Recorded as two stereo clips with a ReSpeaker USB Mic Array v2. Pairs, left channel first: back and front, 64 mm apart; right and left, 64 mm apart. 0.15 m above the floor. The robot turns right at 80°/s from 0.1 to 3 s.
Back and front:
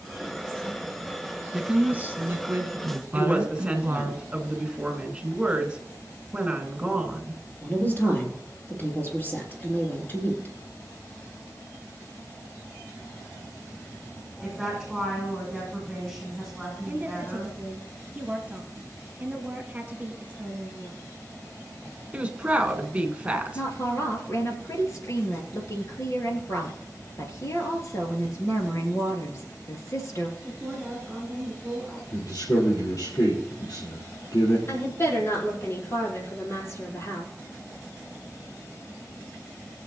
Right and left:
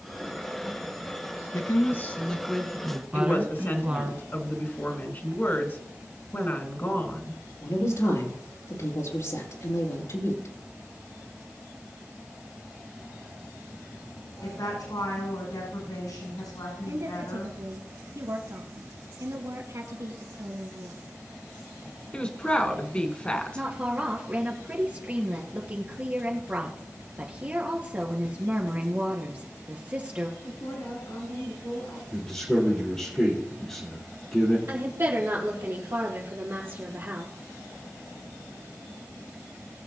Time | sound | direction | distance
1.5 | a woman speaking | 85° right | 1.5 m
3.1 | a woman speaking | 60° right | 1.8 m
7.6 | a man speaking | 120° right | 3.5 m
14.4 | a woman speaking | 95° right | 6.5 m
16.9 | a woman speaking | 65° left | 2.5 m
22.1 | a woman speaking | 40° right | 1.4 m
23.6 | a woman speaking | 155° left | 2.5 m
30.4 | a woman speaking | 85° right | 3 m
32.1 | a man speaking | 170° right | 4 m
34.7 | a woman speaking | 140° left | 3.5 m